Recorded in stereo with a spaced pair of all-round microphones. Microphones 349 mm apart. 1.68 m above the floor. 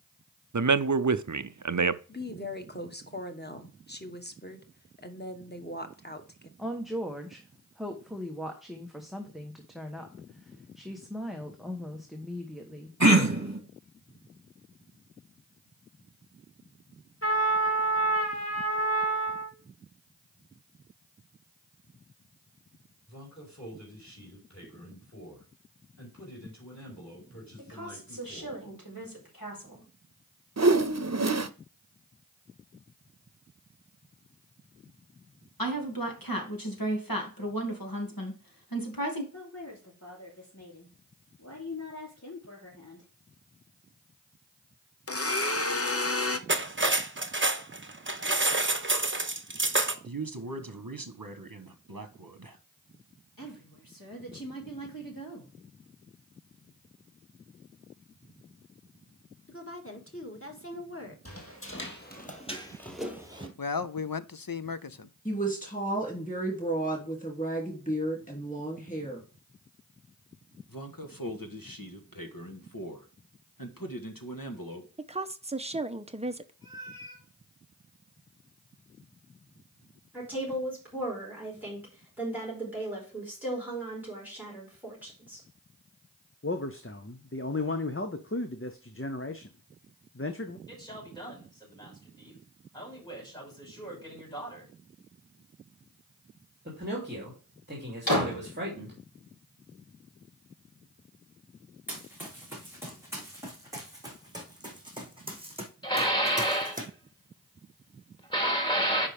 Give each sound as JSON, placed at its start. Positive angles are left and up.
{"t": 0.5, "sound": "a man speaking", "side_deg": -55, "distance_m": 0.6}
{"t": 2.1, "sound": "a woman speaking", "side_deg": 30, "distance_m": 1.1}
{"t": 6.6, "sound": "a woman speaking", "side_deg": 0, "distance_m": 1.1}
{"t": 13.0, "sound": "throat clearing", "side_deg": -50, "distance_m": 1.7}
{"t": 17.2, "sound": "a trumpet", "side_deg": 40, "distance_m": 1.8}
{"t": 23.1, "sound": "a man speaking", "side_deg": 50, "distance_m": 4.5}
{"t": 27.6, "sound": "a woman speaking", "side_deg": 75, "distance_m": 4.5}
{"t": 30.6, "sound": "a whoosh", "side_deg": -50, "distance_m": 0.6}
{"t": 35.6, "sound": "a woman speaking", "side_deg": 75, "distance_m": 2.5}
{"t": 39.3, "sound": "a woman speaking", "side_deg": 45, "distance_m": 3.0}
{"t": 45.1, "sound": "a blender", "side_deg": 40, "distance_m": 0.6}
{"t": 46.5, "sound": "cutlery clinking", "side_deg": -35, "distance_m": 0.9}
{"t": 50.0, "sound": "a man speaking", "side_deg": -70, "distance_m": 1.1}
{"t": 53.4, "sound": "a woman speaking", "side_deg": 70, "distance_m": 2.5}
{"t": 59.5, "sound": "a woman speaking", "side_deg": 40, "distance_m": 1.8}
{"t": 61.2, "sound": "footsteps", "side_deg": 45, "distance_m": 2.5}
{"t": 63.6, "sound": "a man speaking", "side_deg": 75, "distance_m": 0.6}
{"t": 65.2, "sound": "a woman speaking", "side_deg": 20, "distance_m": 3.0}
{"t": 70.7, "sound": "a man speaking", "side_deg": 70, "distance_m": 1.5}
{"t": 75.0, "sound": "a woman speaking", "side_deg": -20, "distance_m": 0.6}
{"t": 76.6, "sound": "a cat meowing", "side_deg": -10, "distance_m": 5.5}
{"t": 80.1, "sound": "a woman speaking", "side_deg": -5, "distance_m": 5.0}
{"t": 86.4, "sound": "a man speaking", "side_deg": 40, "distance_m": 0.7}
{"t": 90.7, "sound": "a man speaking", "side_deg": 10, "distance_m": 5.5}
{"t": 96.7, "sound": "a man speaking", "side_deg": -30, "distance_m": 3.0}
{"t": 98.1, "sound": "a door slam", "side_deg": 80, "distance_m": 4.0}
{"t": 101.9, "sound": "running footsteps", "side_deg": -5, "distance_m": 5.5}
{"t": 105.8, "sound": "dishes clattering", "side_deg": 15, "distance_m": 1.4}